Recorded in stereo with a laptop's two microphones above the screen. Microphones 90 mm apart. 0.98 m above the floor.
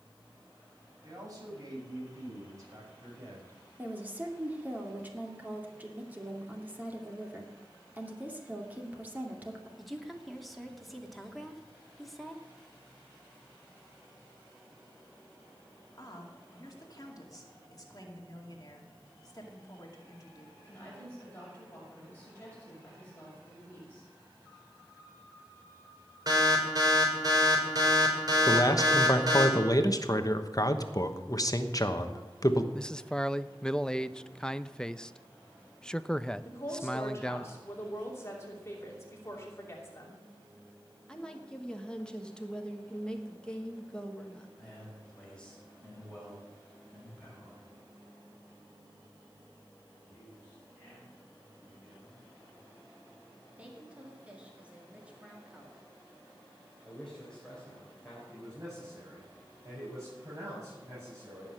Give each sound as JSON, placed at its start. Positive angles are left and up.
{"t": 1.0, "sound": "a man speaking", "side_deg": -40, "distance_m": 8.0}
{"t": 3.8, "sound": "a woman speaking", "side_deg": -20, "distance_m": 2.5}
{"t": 9.8, "sound": "a woman speaking", "side_deg": 0, "distance_m": 2.5}
{"t": 16.0, "sound": "a woman speaking", "side_deg": 45, "distance_m": 2.5}
{"t": 20.6, "sound": "a woman speaking", "side_deg": 20, "distance_m": 6.0}
{"t": 26.3, "sound": "an alarm", "side_deg": -45, "distance_m": 5.0}
{"t": 28.5, "sound": "a man speaking", "side_deg": 40, "distance_m": 1.1}
{"t": 32.7, "sound": "a man speaking", "side_deg": 10, "distance_m": 0.6}
{"t": 36.5, "sound": "a woman speaking", "side_deg": 30, "distance_m": 3.0}
{"t": 41.1, "sound": "a woman speaking", "side_deg": 10, "distance_m": 1.3}
{"t": 44.6, "sound": "a man speaking", "side_deg": 10, "distance_m": 6.0}
{"t": 50.0, "sound": "a man speaking", "side_deg": 15, "distance_m": 6.5}
{"t": 53.6, "sound": "a woman speaking", "side_deg": -15, "distance_m": 2.5}
{"t": 56.8, "sound": "a man speaking", "side_deg": 10, "distance_m": 3.5}
{"t": 58.3, "sound": "a man speaking", "side_deg": -35, "distance_m": 7.5}